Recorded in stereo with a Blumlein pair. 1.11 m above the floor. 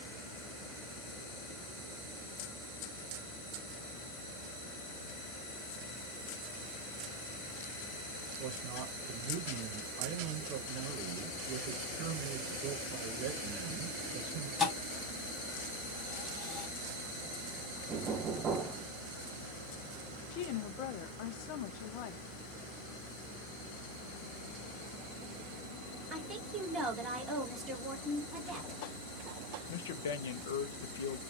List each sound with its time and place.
8.4 s a man speaking: 40° right, 1.6 m
14.6 s a thud: 15° left, 1.4 m
17.9 s knocking: 20° right, 0.7 m
20.3 s a woman speaking: 45° left, 0.6 m
26.1 s a woman speaking: 25° right, 1.8 m
29.7 s a man speaking: 60° left, 0.7 m